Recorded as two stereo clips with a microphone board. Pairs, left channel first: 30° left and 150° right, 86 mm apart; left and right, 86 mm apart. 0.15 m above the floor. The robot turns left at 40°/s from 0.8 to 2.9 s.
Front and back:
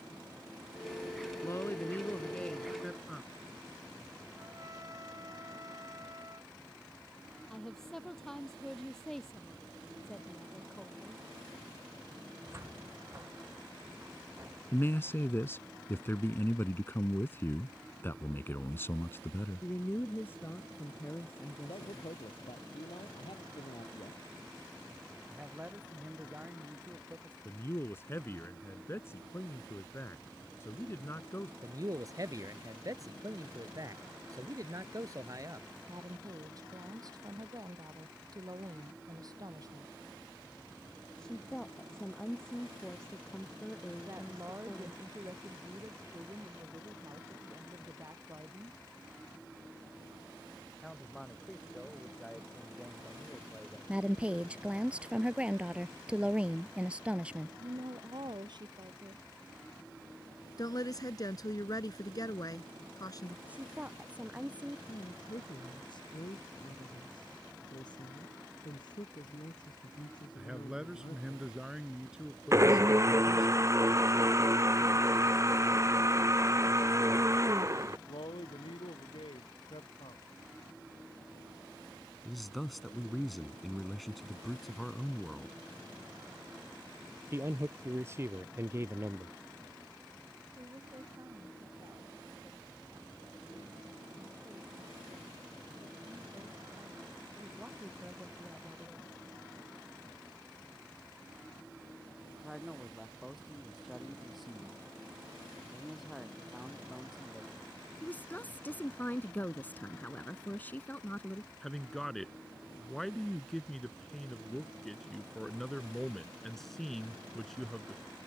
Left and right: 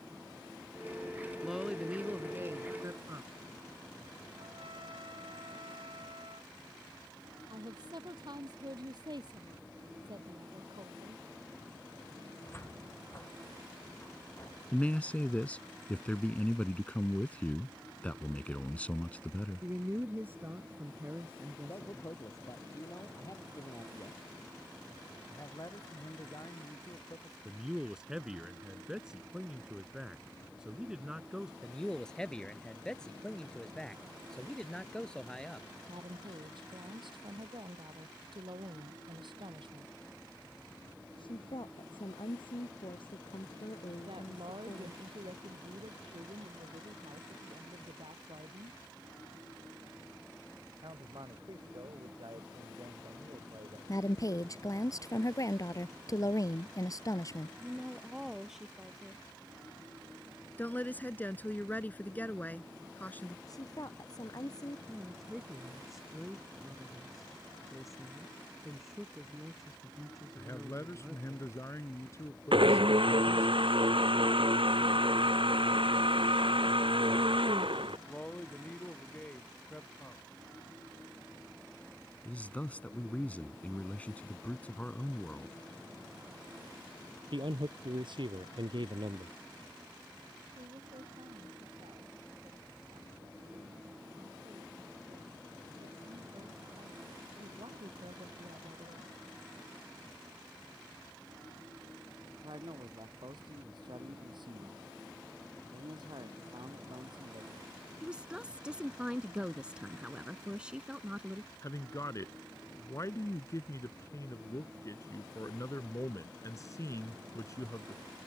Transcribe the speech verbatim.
Slowly, the needles again. Step up. I have several times heard you say so, said the other coldly. May I say this? If there be anybody to come with you, that will make it only so much the better. He renewed his stock from Paris and Brussels. But you know, I haven't given out yet. I have letters from him desiring you to a purpose. The mule was heavier and had Betsy clinging to his back, so he did not go. The mule was heavier and had Betsy clinging to his back, so he did not go so high up. Madame Page glanced from her granddaughter to Laurine in astonishment. She felt that some unseen force had come to her aid. That large and interesting brood of children in the little house at the end of the back garden. Count of Monte Cristo, which I had seen Jane O'Neill play with. Madame Page glanced from her granddaughter to Laurine in astonishment. You know all, she faltered. Don't let his head down till you're ready for the getaway, cautioned. She felt that some unseen hand taking her straight over her. Listening. Then shook his motion to beaches. I have letters from him desiring you to equip. Slowly, the needle of the gauge crept up. It is thus that we reason in relation to the brutes of our own world. He unhooked the receiver and gave a number. Cardinal was left boasting and studying to the scene. In his heart, he found his lonesome living. He was thus disinclined to go this time, however, for she felt not a little... Having got it, why do you give me the pain of looking at you for another moment and seeing what you have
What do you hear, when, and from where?
1.4 s a man speaking: straight ahead; by 3.3 s 60° right
4.4 s a trumpet: 105° right
7.5 s a woman speaking: 55° right
12.4 s a cupboard door: 150° left
14.7 s a man speaking: 40° left
19.6 s a man speaking: 30° right
21.6 s a man speaking: 40° left
25.3 s a man speaking: 140° left
27.4 s a man speaking: 10° right
31.6 s a man speaking: 170° left
35.9 s a woman speaking: 110° right
41.2 s a woman speaking: 110° left
44.0 s a woman speaking: 95° right
50.8 s a man speaking: 60° right
53.9 s a woman speaking: 135° left
57.6 s a woman speaking: 175° right
60.6 s a woman speaking: 30° left
63.5 s a woman speaking: 135° left
64.9 s a woman speaking: straight ahead
70.4 s a man speaking: 130° left
72.5 s a blender: 95° right
78.1 s a man speaking: 20° left
82.2 s a man speaking: 115° left
87.3 s a man speaking: 95° right
90.5 s a woman speaking: 105° right
97.4 s a woman speaking: 70° right
102.3 s a man speaking: 60° right
108.0 s a woman speaking: 20° right
111.6 s a man speaking: 115° left